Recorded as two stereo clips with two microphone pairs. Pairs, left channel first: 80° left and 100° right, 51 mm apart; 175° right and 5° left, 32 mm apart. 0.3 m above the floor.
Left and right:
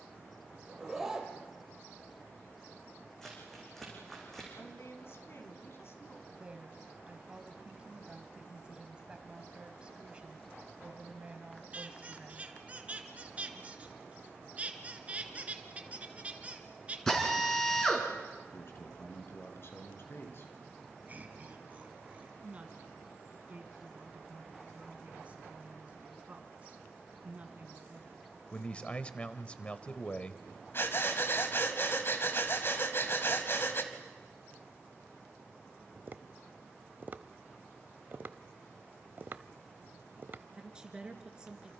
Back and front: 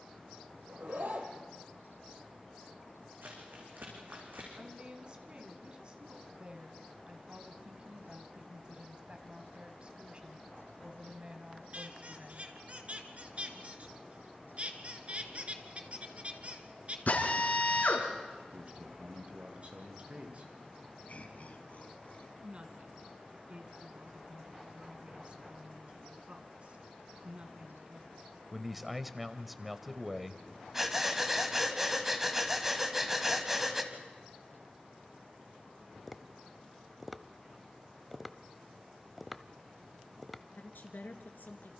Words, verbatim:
Early in the spring, we just moved there. I started thinking about taking students backcountry excursion over the Menor Oyster Bay. They're still common throughout the southern states. Nothing. It will depend on how the ice forms or thaws. Nothing is certain. When these ice mountains melted away, Hadn't you better put something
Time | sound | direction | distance
0.7 | a zipper | 20° right | 3.5 m
3.2 | crumpling | 5° right | 7 m
4.6 | a woman speaking | 60° left | 3 m
6.3 | a woman speaking | 40° right | 2 m
11.7 | a squeak | 40° right | 1.7 m
17.1 | a drill | 160° left | 4 m
18.5 | a man speaking | 50° left | 4 m
21.1 | laughter | 150° right | 3 m
22.4 | a woman speaking | 45° right | 2.5 m
28.5 | a man speaking | 90° left | 1.0 m
30.7 | breathing | 85° left | 1.9 m
36.1 | tapping | 85° right | 0.7 m
40.5 | a woman speaking | 175° right | 3.5 m